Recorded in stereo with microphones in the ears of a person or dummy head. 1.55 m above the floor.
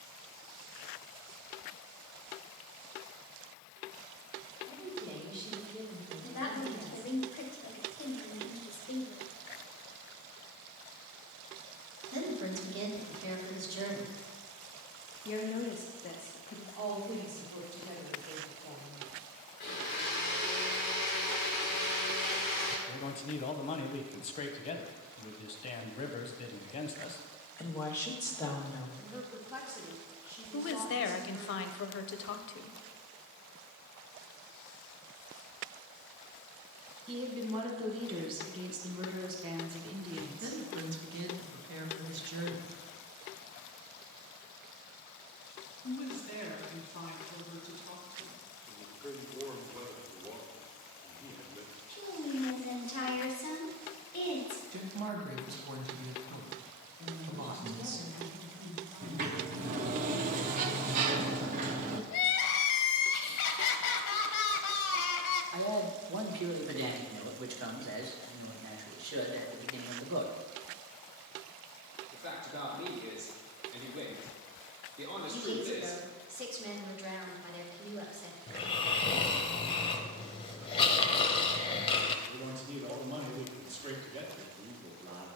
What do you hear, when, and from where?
4.7 s a woman speaking: 20° right (ahead or behind), 2.5 m
6.2 s a woman speaking: 55° left (ahead or behind), 1.5 m
12.1 s a woman speaking: 70° right (ahead or behind), 1.8 m
15.2 s a woman speaking: 35° left (ahead or behind), 0.5 m
16.8 s a woman speaking: 70° right (ahead or behind), 1.8 m
19.6 s a blender: 40° left (ahead or behind), 1.0 m
22.9 s a man speaking: 35° left (ahead or behind), 0.7 m
27.6 s a woman speaking: 15° left (ahead or behind), 1.2 m
29.0 s a woman speaking: 5° right (ahead or behind), 0.9 m
30.5 s a woman speaking: 65° left (ahead or behind), 0.6 m
37.1 s a woman speaking: 25° right (ahead or behind), 1.4 m
40.4 s a woman speaking: 65° right (ahead or behind), 1.1 m
45.8 s a woman speaking: 55° left (ahead or behind), 2.5 m
48.7 s a man speaking: 15° right (ahead or behind), 2 m
51.9 s a woman speaking: 40° left (ahead or behind), 1.7 m
54.7 s a woman speaking: 55° right (ahead or behind), 1.0 m
57.0 s a woman speaking: 15° right (ahead or behind), 2.5 m
59.0 s a sliding door: 40° right (ahead or behind), 0.6 m
62.1 s crying: 75° left (ahead or behind), 0.7 m
65.5 s a man speaking: 65° right (ahead or behind), 1.1 m
72.1 s a man speaking: 55° right (ahead or behind), 2 m
75.2 s a woman speaking: 10° right (ahead or behind), 2.0 m
78.5 s snoring: 25° left (ahead or behind), 0.6 m
82.2 s a man speaking: 35° right (ahead or behind), 3 m
84.3 s a man speaking: 50° right (ahead or behind), 1.9 m